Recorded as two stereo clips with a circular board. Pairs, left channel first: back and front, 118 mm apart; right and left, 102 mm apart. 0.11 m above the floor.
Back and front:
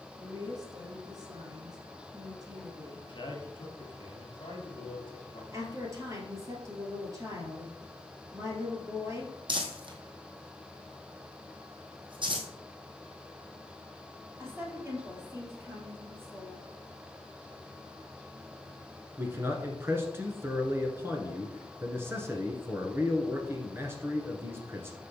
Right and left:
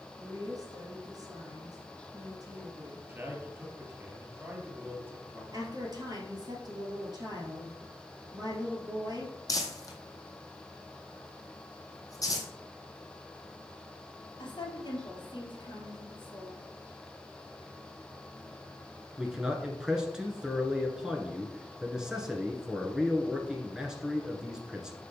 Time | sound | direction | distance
0.2 | a woman speaking | 50° left | 2.5 m
3.1 | a man speaking | 155° left | 1.8 m
5.5 | a woman speaking | 55° left | 2.5 m
9.5 | crumpling | 40° right | 1.3 m
14.4 | a woman speaking | 65° right | 2.5 m
19.2 | a man speaking | 20° left | 1.3 m